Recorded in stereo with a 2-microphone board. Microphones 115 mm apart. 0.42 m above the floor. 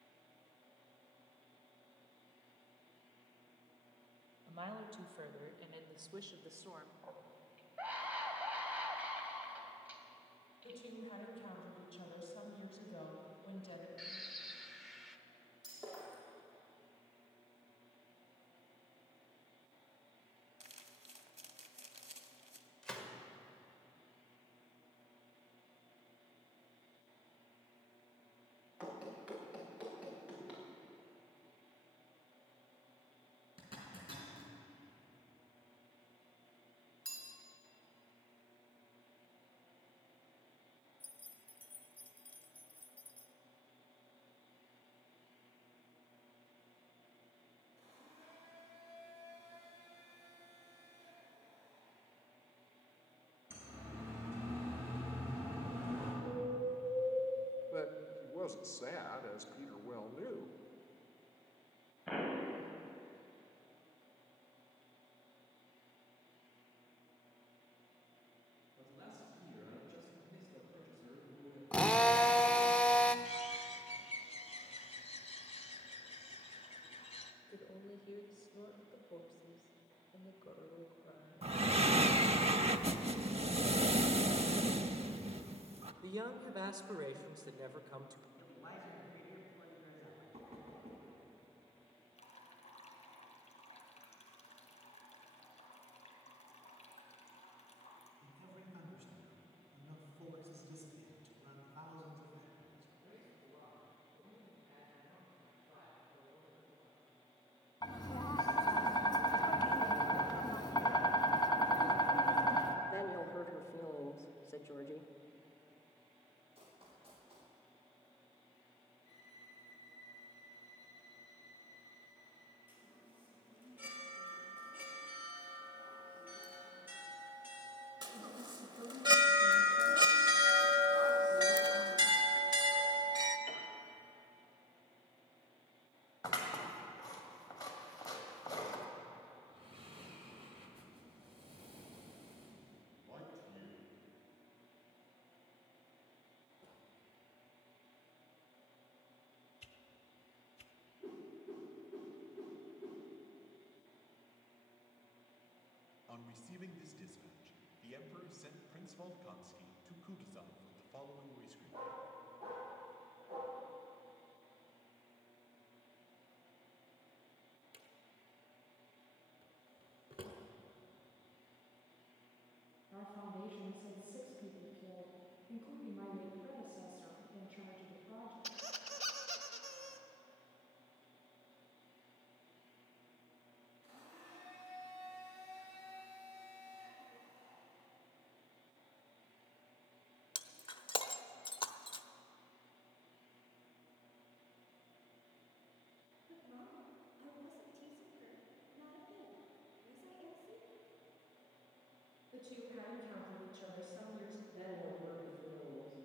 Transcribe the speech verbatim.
A mile or two further, and in the swish of the storm, the two had encountered each other some years ago when Devin wasn't sad, as Peter well knew. But last year I just missed a purchaser who could only hear the snort of the horses and the guttural cry. The young have aspirations that never come to Then you'll hurt her feelings, said Georgie. On receiving this dispatch, the Emperor sent Prince Volkonsky to Kutuzov with the following rescript. Our foundation said six people killed, including my late predecessor in charge of the project. The two had encountered each other some years ago.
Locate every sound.
4.5 s a woman speaking: 55° right (ahead or behind), 1.5 m; by 6.9 s 15° right (ahead or behind), 0.8 m
7.0 s a scream: 15° right (ahead or behind), 2.5 m
10.6 s a woman speaking: 55° left (ahead or behind), 3 m
14.0 s a bird: 5° right (ahead or behind), 0.9 m
15.6 s breaking glass: centre (ahead or behind), 6.5 m
20.6 s crumpling: 75° right (ahead or behind), 1.1 m
22.8 s a gunshot: 5° left (ahead or behind), 1.8 m
28.8 s running footsteps: 10° right (ahead or behind), 6 m
33.6 s a zipper: 50° right (ahead or behind), 3.5 m
37.0 s a bell: 10° left (ahead or behind), 4 m
41.0 s keys jangling: 15° left (ahead or behind), 0.6 m
47.8 s a blender: 60° right (ahead or behind), 7 m
53.5 s a siren: 20° right (ahead or behind), 5 m
56.2 s an alarm: 55° right (ahead or behind), 4.5 m
57.7 s a man speaking: 25° left (ahead or behind), 0.9 m
62.1 s a pop: 5° left (ahead or behind), 2.5 m
68.8 s a man speaking: 30° right (ahead or behind), 7 m
71.7 s a drill: 10° left (ahead or behind), 0.7 m
73.2 s a bird: 75° left (ahead or behind), 1.1 m
77.4 s a woman speaking: 40° left (ahead or behind), 1.1 m
81.4 s breathing: 65° right (ahead or behind), 0.6 m
86.0 s a man speaking: 35° right (ahead or behind), 1.0 m
88.4 s a man speaking: 25° left (ahead or behind), 4 m
90.3 s knocking: 75° right (ahead or behind), 3 m
92.2 s dripping: 75° left (ahead or behind), 2 m
98.2 s a man speaking: 70° right (ahead or behind), 3.5 m
103.0 s a man speaking: 35° right (ahead or behind), 7 m
107.8 s tapping: 40° left (ahead or behind), 1.4 m
112.8 s a woman speaking: 25° left (ahead or behind), 1.0 m
116.5 s running footsteps: 55° right (ahead or behind), 5 m
119.0 s a violin: 35° right (ahead or behind), 5 m
122.7 s a chime: 15° right (ahead or behind), 3 m
128.0 s a chime: 40° right (ahead or behind), 0.9 m
133.5 s a piano: 15° left (ahead or behind), 3 m
136.2 s scissors: 35° left (ahead or behind), 2 m
139.5 s breathing: 55° right (ahead or behind), 2 m
142.9 s a man speaking: 25° right (ahead or behind), 3 m
146.6 s a drawer: 40° right (ahead or behind), 5 m
149.6 s a whoosh: 65° left (ahead or behind), 0.7 m
151.0 s a whoosh: 5° right (ahead or behind), 7 m
156.1 s a man speaking: 5° right (ahead or behind), 1.6 m
161.7 s a dog barking: 55° right (ahead or behind), 6.5 m
167.7 s a drawer: 55° right (ahead or behind), 1.6 m
172.9 s a woman speaking: 10° right (ahead or behind), 6.5 m
178.4 s a squeak: 70° right (ahead or behind), 0.9 m
183.8 s a blender: 60° right (ahead or behind), 6.5 m
190.3 s breaking glass: 45° left (ahead or behind), 0.6 m
196.3 s a woman speaking: 80° right, 5 m
202.3 s a woman speaking: 40° right (ahead or behind), 6.5 m
204.5 s a woman speaking: 60° right (ahead or behind), 6.5 m